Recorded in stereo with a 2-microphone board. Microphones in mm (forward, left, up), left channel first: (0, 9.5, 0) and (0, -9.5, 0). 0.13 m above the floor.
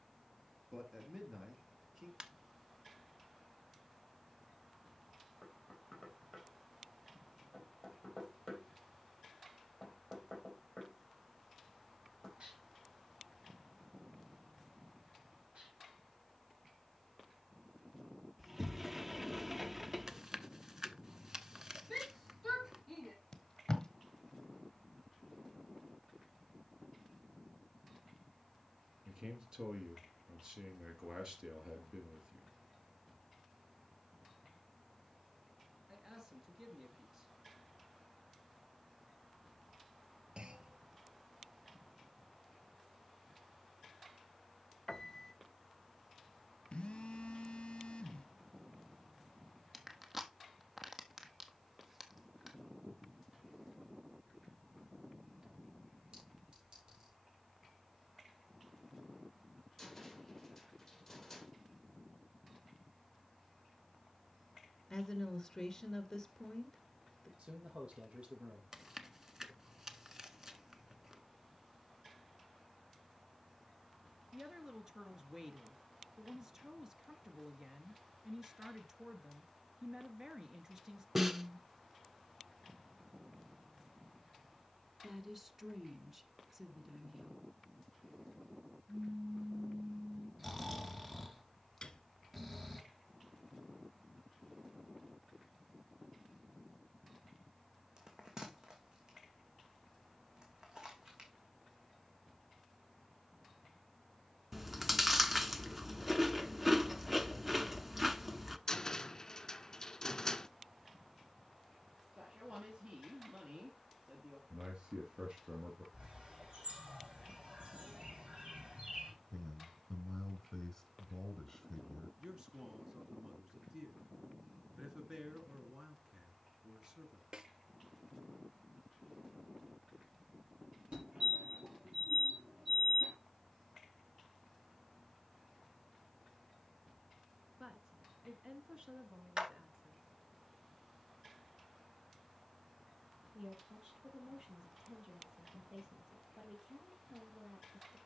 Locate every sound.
0.7 s a man speaking: 25° right (ahead or behind), 3 m
2.2 s a ringtone: 40° right (ahead or behind), 0.9 m
5.4 s knocking: 20° left (ahead or behind), 3 m
12.4 s dishes clattering: 75° right (ahead or behind), 6.5 m
18.4 s a sliding door: 15° right (ahead or behind), 0.5 m
20.1 s chewing: 25° right (ahead or behind), 0.9 m
21.9 s a shout: centre (ahead or behind), 5 m
23.3 s tape being pulled: 35° left (ahead or behind), 1.4 m
29.1 s a man speaking: 40° right (ahead or behind), 3 m
35.9 s a man speaking: 25° right (ahead or behind), 2.5 m
40.4 s a clunk: 50° right (ahead or behind), 0.9 m
44.9 s a piano: 25° left (ahead or behind), 0.5 m
46.7 s a phone buzzing: 65° left (ahead or behind), 0.7 m
49.7 s crushing: 10° right (ahead or behind), 1.3 m
52.7 s a crack: 50° right (ahead or behind), 2.5 m
56.1 s a clink: 60° right (ahead or behind), 6 m
59.8 s a cupboard door: 10° left (ahead or behind), 4 m
64.9 s a woman speaking: 20° left (ahead or behind), 1.7 m
67.4 s a man speaking: 65° right (ahead or behind), 4 m
68.7 s chewing: 25° right (ahead or behind), 1.4 m
74.3 s a woman speaking: 25° right (ahead or behind), 1.7 m
81.2 s a snare drum: 15° right (ahead or behind), 1.1 m
85.0 s a woman speaking: 15° right (ahead or behind), 1.2 m
88.9 s a pop: 5° right (ahead or behind), 2 m
90.4 s snoring: 5° right (ahead or behind), 2 m
91.8 s a piano: 45° left (ahead or behind), 1.0 m
98.0 s a bell: 40° right (ahead or behind), 3 m
104.5 s chewing: 10° right (ahead or behind), 0.8 m
108.7 s a cupboard door: 30° left (ahead or behind), 0.6 m
112.2 s a man speaking: 60° right (ahead or behind), 2.5 m
114.5 s a man speaking: 55° right (ahead or behind), 2 m
115.9 s a bird: 70° right (ahead or behind), 7 m
119.3 s a man speaking: 15° left (ahead or behind), 1.8 m
122.2 s a man speaking: 35° right (ahead or behind), 1.5 m
127.3 s a snare drum: 45° right (ahead or behind), 0.5 m
130.9 s a fire alarm: 60° right (ahead or behind), 6 m
137.6 s a woman speaking: 35° right (ahead or behind), 1.4 m
139.4 s a clap: 45° right (ahead or behind), 2.0 m
143.3 s a woman speaking: 40° right (ahead or behind), 4 m